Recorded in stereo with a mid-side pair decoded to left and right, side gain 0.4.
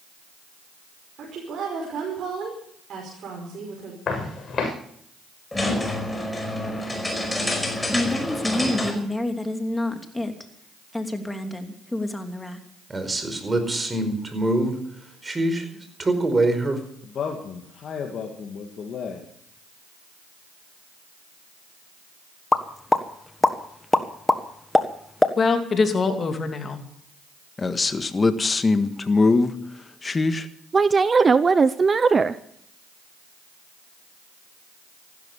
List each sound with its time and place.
1.2 s a woman speaking: 65° right, 5.5 m
4.1 s footsteps: 55° left, 6.5 m
5.5 s a squeak: 15° left, 5 m
7.9 s a woman speaking: 15° left, 3 m
12.9 s a man speaking: 25° right, 5 m
17.0 s a man speaking: 65° left, 2.5 m
22.5 s a pop: 15° left, 1.5 m
25.4 s a woman speaking: 45° left, 3 m
27.6 s a man speaking: 35° left, 1.5 m
30.7 s a woman speaking: 35° right, 0.8 m